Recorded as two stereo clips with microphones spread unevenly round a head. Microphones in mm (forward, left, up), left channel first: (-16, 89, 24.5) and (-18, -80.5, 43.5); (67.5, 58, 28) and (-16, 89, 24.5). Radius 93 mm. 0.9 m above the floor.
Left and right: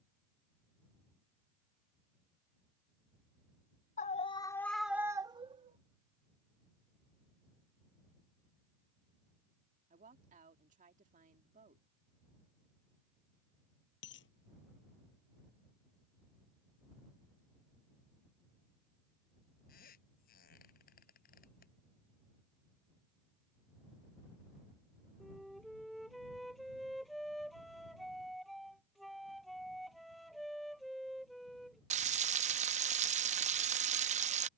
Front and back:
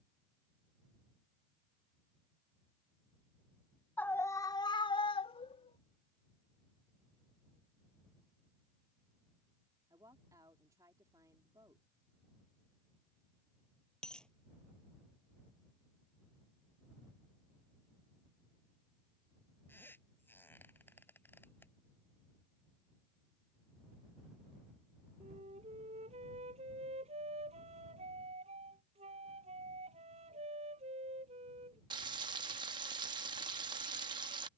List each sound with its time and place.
4.0 s a scream: 50° left; by 5.8 s 35° right
9.9 s a woman speaking: 135° right
14.0 s a dropped coin: 60° left
19.7 s a squeak: 50° left
25.2 s a flute: straight behind
31.9 s frying: 140° right